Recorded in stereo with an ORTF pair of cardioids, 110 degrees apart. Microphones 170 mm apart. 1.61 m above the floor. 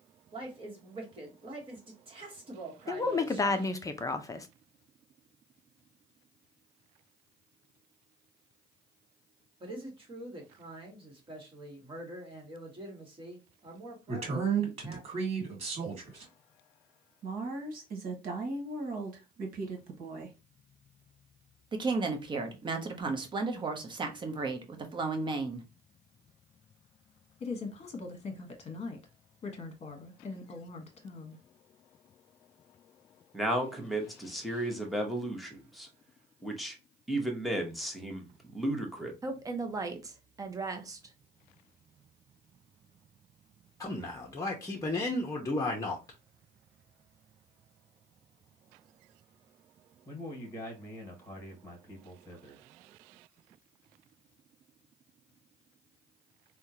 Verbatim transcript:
Life is wicked. Life is detestable. It won't make a bad newspaper office. But is it true that crimes, especially murder and illegitimacy, are more returned to the creed of soldiers? Mars is a dying world, repeated the boy. The king then appeared, mounted upon a splendid horse of Saxon braid with a flowing mane. It is impossible to think of it tonight, returned Barbara in an alarmed tone. Now commenced a series of evolutions, which even then seemed ludicrous. Hope in the light and rest. Come now, do I keep an inn or do I not? When will you guide me and a party of my people thither?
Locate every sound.
0.3 s a woman speaking: 35° right, 1.2 m
2.9 s a woman speaking: 20° left, 0.5 m
9.6 s a man speaking: 30° right, 1.4 m
14.1 s a man speaking: 40° right, 1.7 m
17.2 s a woman speaking: 60° right, 1.3 m
21.7 s a woman speaking: 30° right, 0.9 m
27.4 s a woman speaking: 40° left, 1.2 m
33.3 s a man speaking: straight ahead, 1.0 m
39.2 s a woman speaking: 20° right, 0.8 m
43.8 s a man speaking: 20° left, 0.8 m
50.0 s a man speaking: 20° left, 1.5 m